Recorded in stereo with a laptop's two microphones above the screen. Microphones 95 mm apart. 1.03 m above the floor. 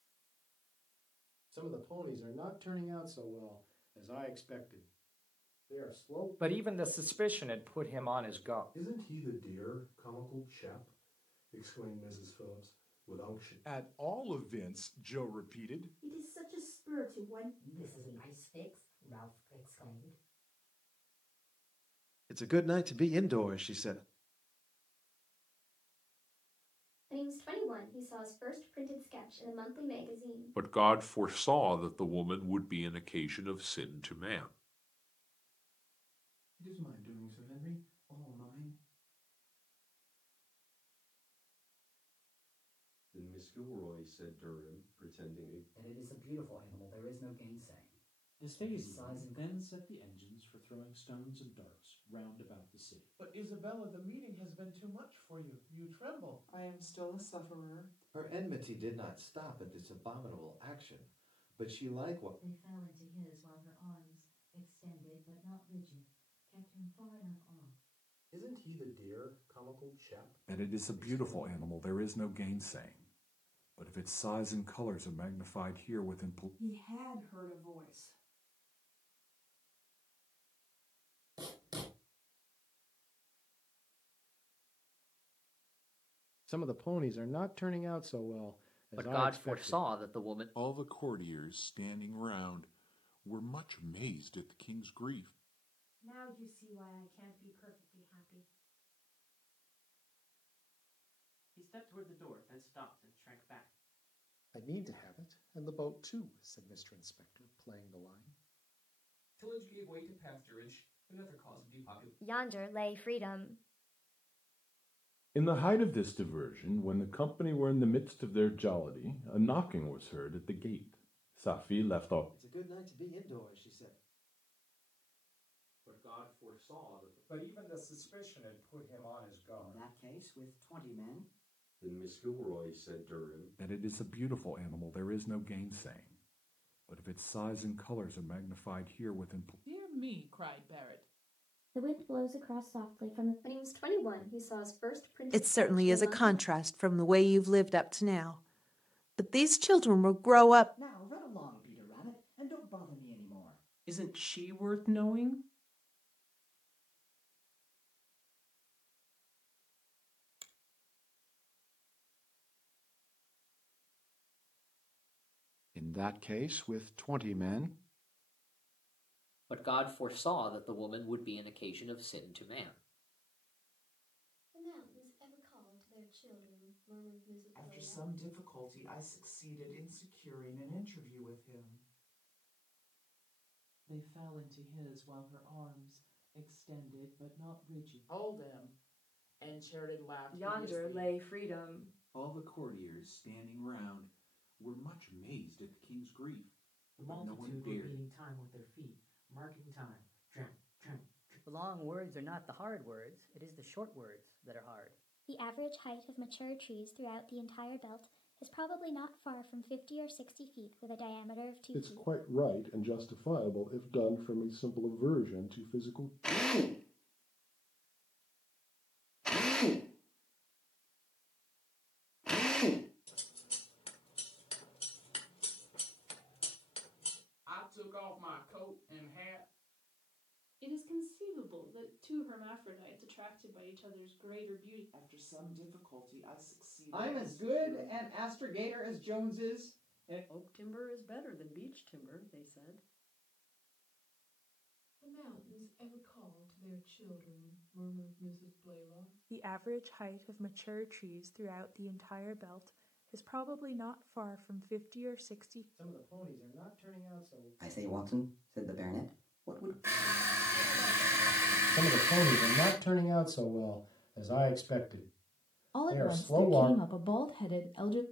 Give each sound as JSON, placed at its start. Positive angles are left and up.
{"t": 1.5, "sound": "a man speaking", "side_deg": -70, "distance_m": 3.0}
{"t": 6.4, "sound": "a man speaking", "side_deg": -15, "distance_m": 0.9}
{"t": 8.7, "sound": "a man speaking", "side_deg": 25, "distance_m": 4.5}
{"t": 13.7, "sound": "a man speaking", "side_deg": 5, "distance_m": 0.9}
{"t": 16.0, "sound": "a woman speaking", "side_deg": -30, "distance_m": 2.5}
{"t": 17.6, "sound": "a man speaking", "side_deg": 20, "distance_m": 7.0}
{"t": 22.3, "sound": "a man speaking", "side_deg": -10, "distance_m": 0.9}
{"t": 27.1, "sound": "a woman speaking", "side_deg": -5, "distance_m": 5.0}
{"t": 30.6, "sound": "a man speaking", "side_deg": -5, "distance_m": 0.5}
{"t": 36.6, "sound": "a man speaking", "side_deg": -20, "distance_m": 5.0}
{"t": 43.1, "sound": "a man speaking", "side_deg": -10, "distance_m": 7.5}
{"t": 45.8, "sound": "a man speaking", "side_deg": 35, "distance_m": 5.0}
{"t": 48.4, "sound": "a man speaking", "side_deg": 75, "distance_m": 2.0}
{"t": 53.2, "sound": "a woman speaking", "side_deg": -80, "distance_m": 4.0}
{"t": 56.5, "sound": "a woman speaking", "side_deg": 80, "distance_m": 3.5}
{"t": 58.1, "sound": "a man speaking", "side_deg": -75, "distance_m": 3.0}
{"t": 62.4, "sound": "a woman speaking", "side_deg": -15, "distance_m": 4.5}
{"t": 68.3, "sound": "a man speaking", "side_deg": -35, "distance_m": 5.0}
{"t": 70.5, "sound": "a man speaking", "side_deg": 25, "distance_m": 0.8}
{"t": 76.6, "sound": "a woman speaking", "side_deg": -25, "distance_m": 8.5}
{"t": 81.4, "sound": "writing", "side_deg": -45, "distance_m": 5.0}
{"t": 86.5, "sound": "a man speaking", "side_deg": 10, "distance_m": 0.5}
{"t": 89.0, "sound": "a man speaking", "side_deg": -10, "distance_m": 0.7}
{"t": 90.5, "sound": "a man speaking", "side_deg": 60, "distance_m": 0.6}
{"t": 96.0, "sound": "a woman speaking", "side_deg": 10, "distance_m": 6.0}
{"t": 101.6, "sound": "a man speaking", "side_deg": 5, "distance_m": 7.5}
{"t": 104.5, "sound": "a man speaking", "side_deg": 40, "distance_m": 1.4}
{"t": 109.4, "sound": "a man speaking", "side_deg": 30, "distance_m": 6.0}
{"t": 112.2, "sound": "a woman speaking", "side_deg": 15, "distance_m": 0.7}
{"t": 115.3, "sound": "a man speaking", "side_deg": 20, "distance_m": 0.6}
{"t": 122.3, "sound": "a man speaking", "side_deg": 70, "distance_m": 3.0}
{"t": 125.9, "sound": "a man speaking", "side_deg": -65, "distance_m": 3.5}
{"t": 127.3, "sound": "a man speaking", "side_deg": 35, "distance_m": 5.0}
{"t": 129.6, "sound": "a man speaking", "side_deg": 25, "distance_m": 2.5}
{"t": 131.8, "sound": "a man speaking", "side_deg": -20, "distance_m": 5.5}
{"t": 133.6, "sound": "a man speaking", "side_deg": 20, "distance_m": 0.6}
{"t": 139.7, "sound": "a woman speaking", "side_deg": -65, "distance_m": 1.2}
{"t": 141.8, "sound": "a woman speaking", "side_deg": -40, "distance_m": 1.7}
{"t": 143.4, "sound": "a woman speaking", "side_deg": 35, "distance_m": 4.0}
{"t": 145.3, "sound": "a woman speaking", "side_deg": -5, "distance_m": 0.5}
{"t": 150.8, "sound": "a man speaking", "side_deg": 60, "distance_m": 1.7}
{"t": 153.9, "sound": "a woman speaking", "side_deg": -5, "distance_m": 2.0}
{"t": 160.4, "sound": "a finger snap", "side_deg": -70, "distance_m": 0.8}
{"t": 165.8, "sound": "a man speaking", "side_deg": -15, "distance_m": 0.7}
{"t": 169.5, "sound": "a man speaking", "side_deg": 75, "distance_m": 1.5}
{"t": 174.5, "sound": "a woman speaking", "side_deg": -50, "distance_m": 5.0}
{"t": 177.6, "sound": "a woman speaking", "side_deg": 15, "distance_m": 7.0}
{"t": 183.9, "sound": "a woman speaking", "side_deg": -85, "distance_m": 1.9}
{"t": 188.1, "sound": "a woman speaking", "side_deg": 40, "distance_m": 2.5}
{"t": 190.3, "sound": "a woman speaking", "side_deg": 25, "distance_m": 2.5}
{"t": 192.1, "sound": "a man speaking", "side_deg": 85, "distance_m": 1.8}
{"t": 197.0, "sound": "a man speaking", "side_deg": -30, "distance_m": 8.0}
{"t": 201.5, "sound": "a man speaking", "side_deg": -30, "distance_m": 0.8}
{"t": 205.3, "sound": "a woman speaking", "side_deg": 60, "distance_m": 0.9}
{"t": 211.7, "sound": "a man speaking", "side_deg": 60, "distance_m": 0.9}
{"t": 216.2, "sound": "a drill", "side_deg": 5, "distance_m": 1.3}
{"t": 223.1, "sound": "scissors", "side_deg": 80, "distance_m": 1.8}
{"t": 227.5, "sound": "a woman speaking", "side_deg": -35, "distance_m": 8.5}
{"t": 230.6, "sound": "a woman speaking", "side_deg": -75, "distance_m": 3.5}
{"t": 234.9, "sound": "a woman speaking", "side_deg": -70, "distance_m": 2.0}
{"t": 236.9, "sound": "a woman speaking", "side_deg": -70, "distance_m": 2.5}
{"t": 240.3, "sound": "a woman speaking", "side_deg": 15, "distance_m": 1.5}
{"t": 245.0, "sound": "a woman speaking", "side_deg": 10, "distance_m": 8.5}
{"t": 249.3, "sound": "a woman speaking", "side_deg": -30, "distance_m": 1.0}
{"t": 255.8, "sound": "a man speaking", "side_deg": -10, "distance_m": 5.5}
{"t": 257.6, "sound": "a man speaking", "side_deg": -35, "distance_m": 2.0}
{"t": 259.8, "sound": "crushing", "side_deg": -25, "distance_m": 2.5}
{"t": 261.7, "sound": "a man speaking", "side_deg": 45, "distance_m": 4.5}
{"t": 265.7, "sound": "a woman speaking", "side_deg": 60, "distance_m": 1.1}